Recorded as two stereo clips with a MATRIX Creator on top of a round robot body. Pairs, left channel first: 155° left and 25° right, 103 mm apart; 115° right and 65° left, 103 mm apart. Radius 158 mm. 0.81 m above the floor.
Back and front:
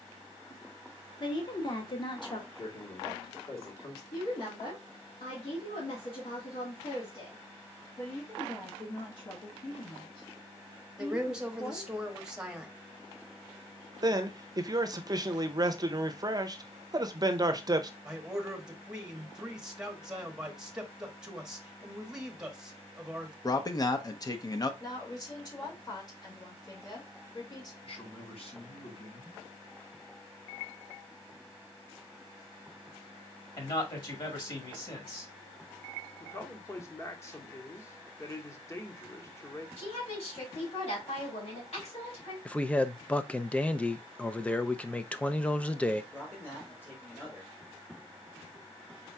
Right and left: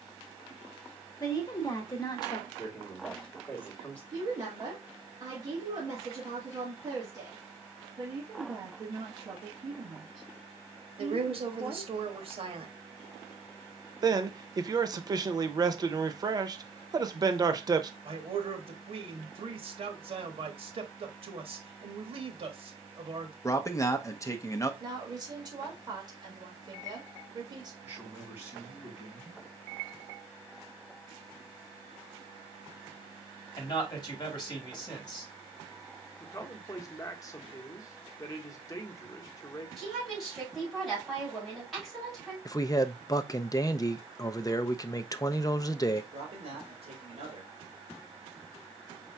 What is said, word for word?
But even that did not trouble You remember? I gave you a message about it on Thursday. But even that did not trouble you much. The rooms over the store were silent. Then, if you are sufficiently rested and refreshed, let us bend our steps. By order of the Queen, three stout Zyobites stepped up to us and relieved us of our... Dropping that and taking another... Now return to one foot and one finger. Repeat. Shall never see you again. And not that you've ever seen me since. The commonplace maxim is that it is dangerous to race. She had been strictly brought up by a woman of excellent... If we had Buck and Dandy over there, we can make twenty dollars a day. Dropping that and taking another.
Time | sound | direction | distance
1.2 | a woman speaking | 160° right | 1.2 m
2.5 | a man speaking | straight behind | 2.5 m
4.1 | a woman speaking | 125° left | 1.6 m
8.0 | a woman speaking | 115° left | 1.5 m
11.0 | a woman speaking | 60° left | 1.3 m
14.0 | a man speaking | 20° left | 0.8 m
18.1 | a man speaking | 60° left | 1.3 m
23.4 | a man speaking | 165° right | 0.9 m
24.8 | a woman speaking | 110° left | 2.0 m
27.8 | a man speaking | 135° left | 4 m
33.6 | a man speaking | 160° right | 1.8 m
36.2 | a man speaking | 150° right | 1.3 m
39.8 | a woman speaking | 155° left | 3 m
42.5 | a man speaking | 135° right | 0.5 m
46.1 | a man speaking | 90° left | 2.5 m